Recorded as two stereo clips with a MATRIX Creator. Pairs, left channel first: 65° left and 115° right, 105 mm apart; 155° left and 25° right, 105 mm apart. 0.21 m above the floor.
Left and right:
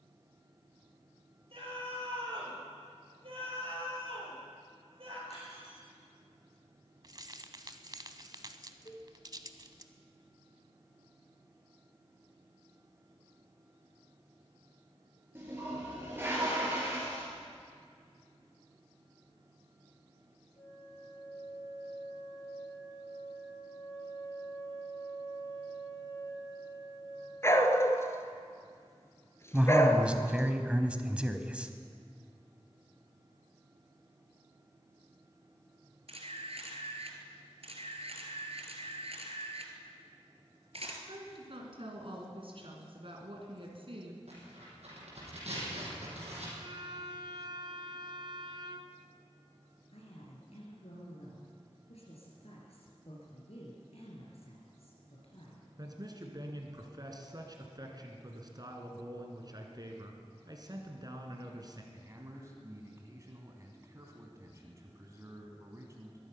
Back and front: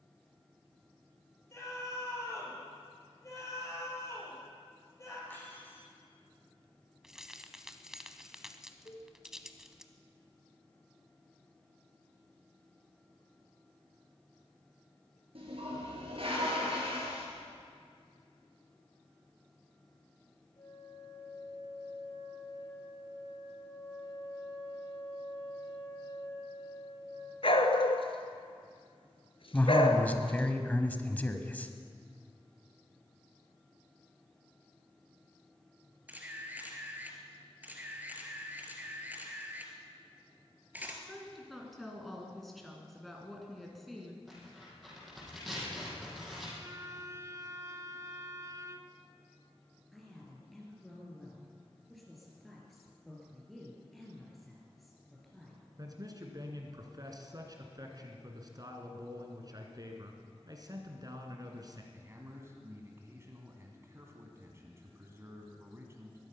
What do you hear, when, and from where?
1.5 s a scream: 145° right, 6.5 m
5.3 s cutlery clinking: 85° left, 5.5 m
7.0 s keys jangling: 105° right, 0.8 m
8.8 s a cowbell: 115° left, 1.8 m
15.3 s a toilet flushing: 45° right, 4 m
20.6 s a flute: 115° left, 2 m
27.4 s a dog barking: 130° left, 1.1 m
29.5 s a man speaking: 165° right, 1.0 m
36.1 s a camera shutter: 100° right, 2 m
41.1 s a woman speaking: 115° right, 2.5 m
44.3 s tearing paper: 115° right, 5.5 m
46.6 s a violin: 80° right, 1.0 m
49.9 s a woman speaking: 65° left, 3.5 m
55.8 s a man speaking: 70° right, 2.5 m
61.9 s a man speaking: 75° right, 2 m